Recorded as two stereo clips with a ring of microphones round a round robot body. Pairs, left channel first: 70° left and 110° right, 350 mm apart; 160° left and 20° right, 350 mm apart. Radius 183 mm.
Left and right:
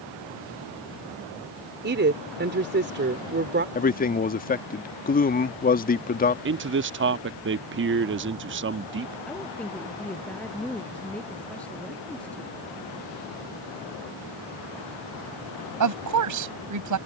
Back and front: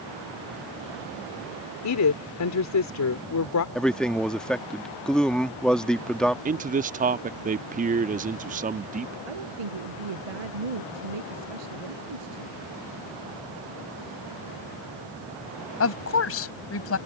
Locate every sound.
1.8 s a woman speaking: 170° right
3.8 s a man speaking: 75° left
6.5 s a man speaking: 80° right
9.3 s a woman speaking: 20° right
15.8 s a woman speaking: 150° right